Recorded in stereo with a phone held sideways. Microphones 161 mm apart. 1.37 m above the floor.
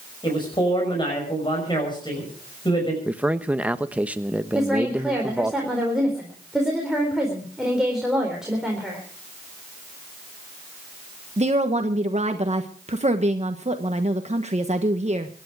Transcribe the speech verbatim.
It was poor, maniacal Von Perelstein who had been... Referring to an application that had been Miss made Ray declared that her stepmother was innocent, visited her in prison, and engaged a lawyer to defend her. The Earl wanted me to ride, but I prefer being on foot when I know the country as I do here.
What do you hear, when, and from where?
0.2 s a man speaking: 30° left (ahead or behind), 6 m
3.0 s a man speaking: 10° right (ahead or behind), 1.0 m
4.5 s a woman speaking: 5° right (ahead or behind), 4 m
11.4 s a woman speaking: 45° right (ahead or behind), 1.2 m